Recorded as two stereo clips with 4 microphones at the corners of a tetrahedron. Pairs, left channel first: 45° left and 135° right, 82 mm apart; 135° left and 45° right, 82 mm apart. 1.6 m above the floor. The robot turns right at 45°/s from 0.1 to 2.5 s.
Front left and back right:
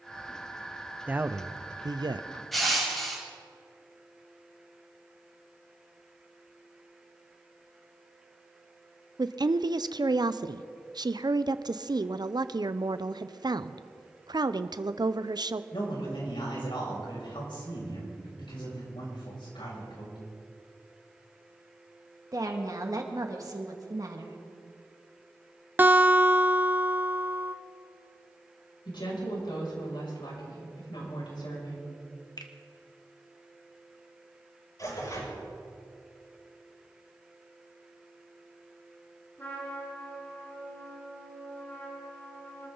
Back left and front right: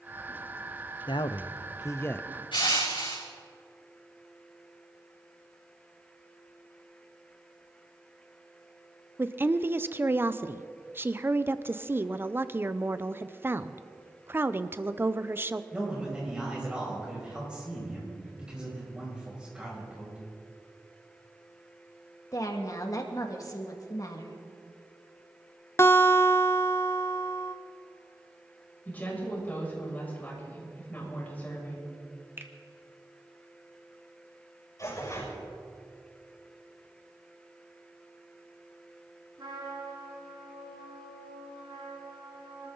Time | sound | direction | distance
1.1 | a man speaking | 150° left | 0.7 m
2.5 | crushing | 135° left | 5.5 m
9.2 | a woman speaking | 105° right | 0.6 m
15.7 | a man speaking | 35° left | 6.5 m
22.3 | a woman speaking | straight behind | 2 m
25.8 | a guitar | 175° left | 0.7 m
28.9 | a woman speaking | 65° left | 6.5 m
32.4 | a finger snap | 15° left | 1.3 m
34.8 | tearing paper | 90° left | 6.5 m
39.4 | a trumpet | 20° right | 5 m